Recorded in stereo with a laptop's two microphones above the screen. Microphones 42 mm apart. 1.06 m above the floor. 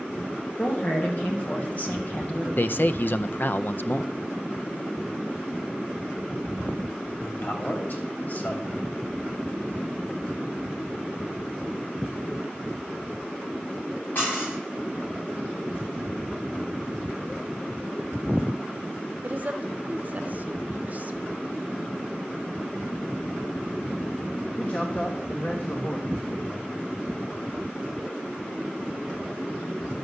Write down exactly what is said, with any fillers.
Roll heard and came forth, saying candidly, "They say he's on the prowl once more." Powered? So. It is a princess use. He jumped up and ran to the horse.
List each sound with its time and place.
0.6 s a woman speaking: 40° left (ahead or behind), 1.5 m
2.6 s a man speaking: 50° left (ahead or behind), 0.6 m
7.2 s a man speaking: 50° left (ahead or behind), 3 m
14.2 s dishes clattering: 55° left (ahead or behind), 4.5 m
19.2 s a woman speaking: 40° right (ahead or behind), 1.0 m
24.6 s a man speaking: 40° left (ahead or behind), 1.3 m